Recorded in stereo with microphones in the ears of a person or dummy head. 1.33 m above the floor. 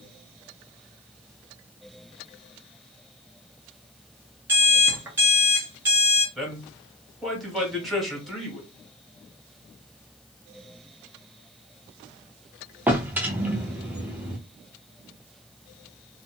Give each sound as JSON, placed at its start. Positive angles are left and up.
{"t": 4.5, "sound": "an alarm clock", "side_deg": -15, "distance_m": 1.1}
{"t": 6.3, "sound": "a man speaking", "side_deg": 0, "distance_m": 1.7}
{"t": 12.9, "sound": "a drawer", "side_deg": -10, "distance_m": 0.5}